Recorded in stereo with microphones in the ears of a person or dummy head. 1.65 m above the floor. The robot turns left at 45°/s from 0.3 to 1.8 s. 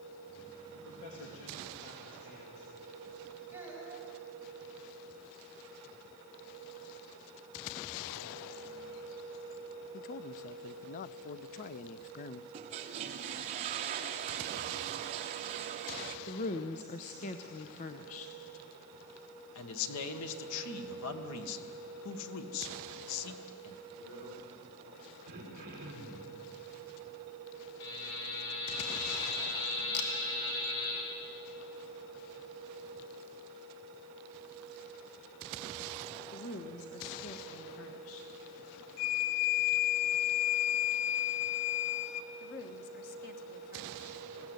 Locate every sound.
0.7 s a man speaking: 110° left, 2.5 m; by 2.6 s 65° left, 2.5 m
3.5 s a child speaking: 10° right (ahead or behind), 8 m
9.9 s a man speaking: 45° left (ahead or behind), 0.5 m
12.5 s a toilet flushing: 35° right (ahead or behind), 0.8 m
16.3 s a woman speaking: 40° left (ahead or behind), 0.9 m
19.6 s a man speaking: 85° left, 1.6 m
23.9 s a man speaking: 80° left, 7 m
25.3 s throat clearing: 55° right (ahead or behind), 5.5 m
27.8 s a buzzer: 65° left (ahead or behind), 8.5 m
29.9 s a camera shutter: 60° left (ahead or behind), 2.5 m
36.3 s a woman speaking: 80° left, 1.7 m
39.0 s a flute: 60° left (ahead or behind), 0.6 m
42.4 s a woman speaking: 50° left (ahead or behind), 1.1 m